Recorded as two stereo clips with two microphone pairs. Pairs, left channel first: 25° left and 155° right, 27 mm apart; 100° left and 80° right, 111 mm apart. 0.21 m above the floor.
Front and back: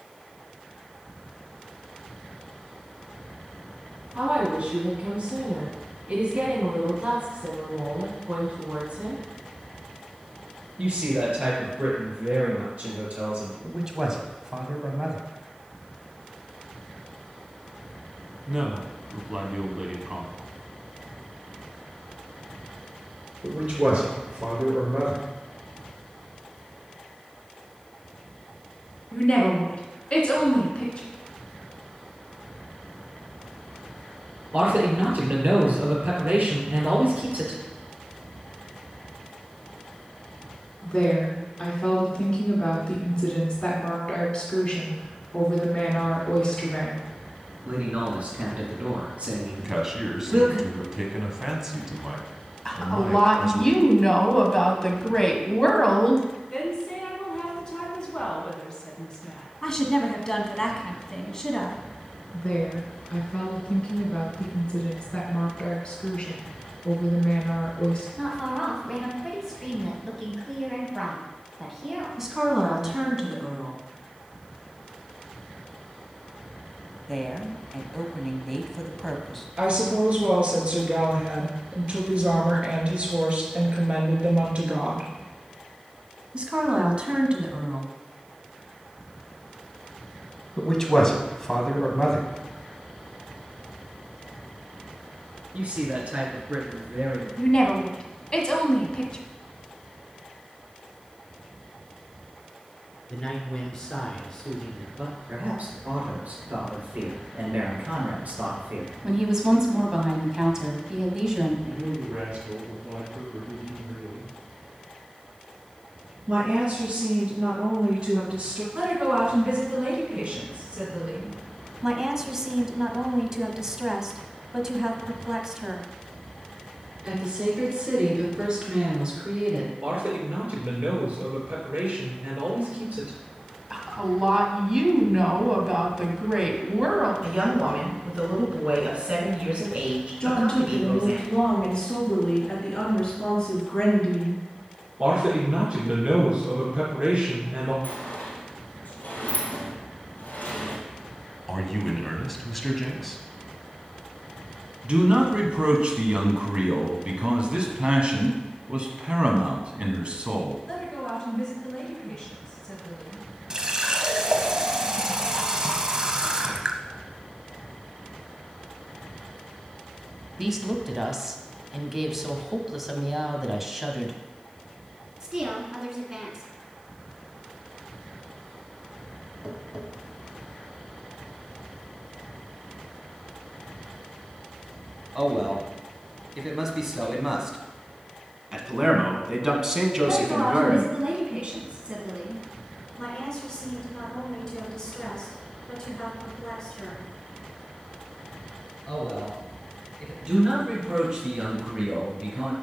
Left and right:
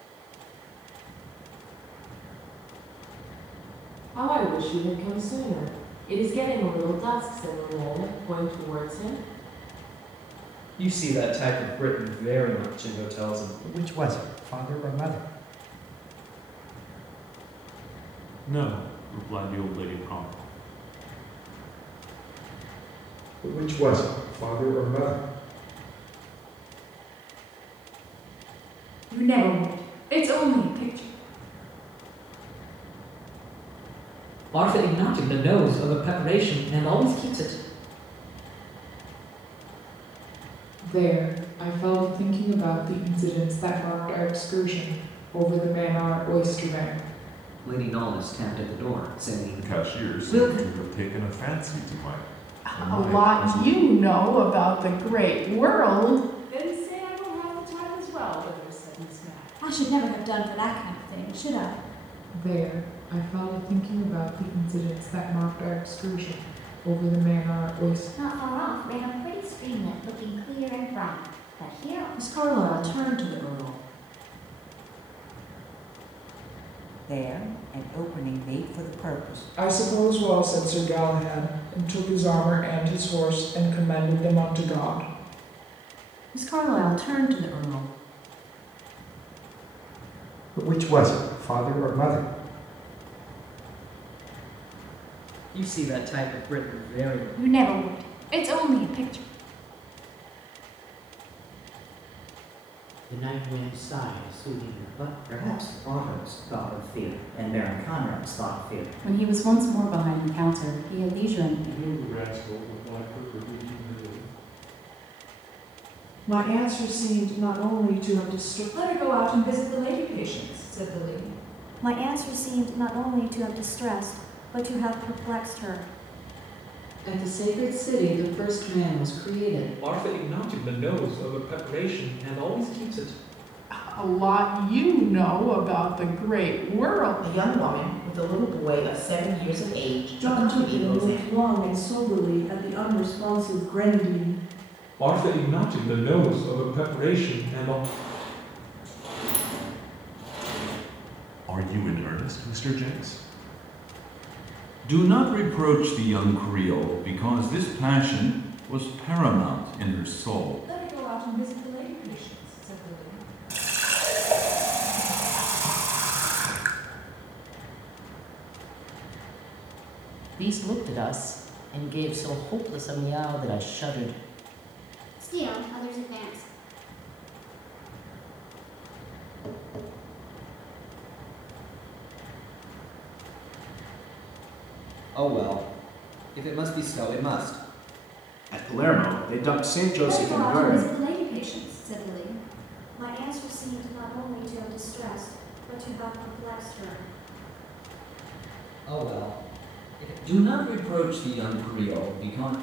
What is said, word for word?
How I wish you had come sooner. It is getting a little dusk, said Romola, going towards him. You see that type of Briton very much in hotels. And which was it, father or mother? No, replied the old lady promptly. But which was it, father or mother? You never would. It's only a picture. Martha Ignativna knows of a preparation and always keeps it. There, I fell thinking about the incidents that marked our excursion over the Manor oyster bank. Lady Nollis tapped at the door, saying, the cashier seemed to have taken a fancy to Mike. A lot you know about the great world. Then say I will have the time as well, whether said Miss Matt. I should never have done for that kind of thing, should I? There, I fell thinking about the incidents that marked our excursion over the Manor oyster. Not far off ran a pretty streamlet looking clear and bright. But here, Miss Carlyle turned to the girl. There, an opening made for the purpose. I suppose well, said Sir Galahad, and took his armor and his horse, and commended them unto God. Miss Carlyle turned to the Earl. But which was it, father or mother? You see that type of Briton very well. You never would. It's only a picture. The night wind sighed, soothing her, but perhaps Arthur's thought of fear, and Baron Conrad's thought of fear. When he was once more behind the counter, he had leisure and... You knew the rascal with black hook or did you really? My answer seemed not only to have disturbed... Let her go out and visit the lady patients, said the lady. My answer seemed not only to have distressed, but to have perplexed her. At the sacred city, the first man was created. Martha Ignativna knows of a preparation and always keeps it. A lot you know about the great world. A young woman with a little boy of seven years of age. John Tickle looked long and soberly at the unresponsive Grenadine. Martha Ignativna knows of a preparation and all. Are you in earnest, Mister Jenks? Do not reproach the young Creole, because this passion was paramount in her soul. Let her go out and visit the lady patients, said Lily. These looked at us and gave so hopeless a meow that I shuddered. Still, others advanced. Oh well, if it must be so, it must. At Palermo, they dumped Saint Joseph in the garden. The lady patients, said Lily. My answer seemed not only to have distressed, but to have perplexed her. Oh well, do not reproach the young Creole, because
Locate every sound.
4.2 s a woman speaking: straight behind, 2 m
10.8 s a man speaking: straight behind, 3.5 m
13.6 s a man speaking: 165° right, 1.2 m
18.5 s a man speaking: 160° left, 1.3 m
23.4 s a man speaking: 165° right, 4 m
29.1 s a woman speaking: 15° right, 2.5 m
34.5 s a man speaking: 155° right, 4 m
40.8 s a woman speaking: 65° left, 2.0 m
47.6 s a man speaking: 160° right, 3 m
49.6 s a man speaking: 145° left, 1.3 m
52.6 s a woman speaking: 70° left, 1.1 m
56.5 s a woman speaking: 20° right, 2.5 m
59.6 s a woman speaking: 90° left, 1.4 m
62.3 s a woman speaking: 10° right, 3 m
68.2 s a woman speaking: 120° left, 1.5 m
72.2 s a woman speaking: 80° right, 1.6 m
77.1 s a woman speaking: 100° left, 1.0 m
79.6 s a woman speaking: 170° left, 3 m
86.3 s a woman speaking: 155° right, 1.4 m
90.6 s a man speaking: 75° left, 1.3 m
95.5 s a man speaking: straight behind, 2.5 m
97.4 s a woman speaking: straight ahead, 1.2 m
103.1 s a man speaking: 40° right, 2.5 m
105.0 s a man speaking: 155° right, 3.5 m
109.0 s a woman speaking: 120° right, 1.4 m
111.6 s a man speaking: 170° left, 3 m
116.3 s a woman speaking: 165° left, 2.5 m
118.7 s a woman speaking: 125° right, 2.5 m
121.8 s a woman speaking: 120° right, 1.0 m
127.0 s a woman speaking: 150° left, 3 m
129.8 s a man speaking: 160° right, 4 m
133.7 s a woman speaking: 175° right, 1.3 m
137.2 s a woman speaking: 120° right, 2.5 m
140.2 s a woman speaking: 20° right, 3 m
145.0 s a man speaking: 155° left, 3 m
147.8 s a sliding door: 10° left, 2 m
151.5 s a man speaking: 55° right, 1.2 m
154.8 s a man speaking: 150° right, 1.4 m
160.7 s a woman speaking: 35° right, 3.5 m
163.5 s a running tap: 125° right, 0.7 m
170.4 s a woman speaking: 85° right, 1.0 m
175.2 s a woman speaking: 145° left, 2 m
179.4 s tapping: 175° left, 1.5 m
185.2 s a man speaking: 85° right, 1.3 m
188.5 s a man speaking: 145° left, 1.5 m
190.1 s a woman speaking: 120° right, 2 m
193.0 s a woman speaking: 35° right, 3.5 m
198.9 s a man speaking: 30° right, 4 m
200.2 s a man speaking: 100° right, 2.5 m